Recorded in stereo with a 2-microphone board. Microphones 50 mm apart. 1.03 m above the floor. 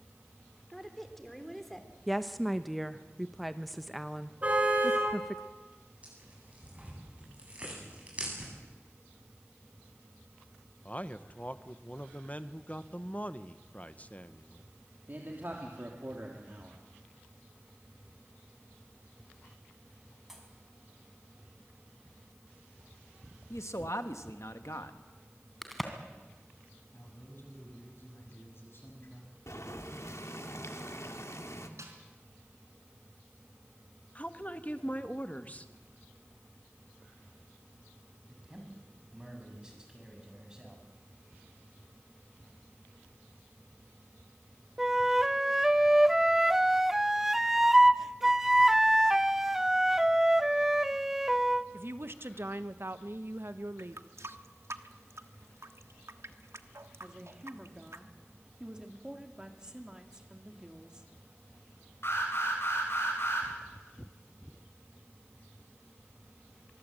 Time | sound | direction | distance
0.7 | a woman speaking | 5° left (ahead or behind) | 3 m
2.1 | a woman speaking | centre (ahead or behind) | 0.8 m
4.4 | a car horn | 30° right (ahead or behind) | 6.5 m
6.0 | tearing paper | 30° right (ahead or behind) | 9 m
10.8 | a man speaking | 30° left (ahead or behind) | 0.9 m
15.1 | a man speaking | 40° right (ahead or behind) | 2.5 m
20.3 | a pop | 10° right (ahead or behind) | 4.5 m
23.5 | a man speaking | 80° left | 1.1 m
25.6 | a crack | centre (ahead or behind) | 2.5 m
26.9 | a man speaking | 55° left (ahead or behind) | 6.5 m
29.5 | boiling | 85° left | 1.8 m
31.8 | a snare drum | 80° right | 4 m
34.1 | a woman speaking | 30° left (ahead or behind) | 1.4 m
38.3 | a man speaking | 15° right (ahead or behind) | 6.5 m
44.8 | a flute | 5° right (ahead or behind) | 0.6 m
51.7 | a woman speaking | 55° right (ahead or behind) | 1.2 m
53.8 | a running tap | 70° right (ahead or behind) | 1.2 m
57.0 | a woman speaking | 15° right (ahead or behind) | 2.5 m
62.0 | an alarm | 60° left (ahead or behind) | 9.5 m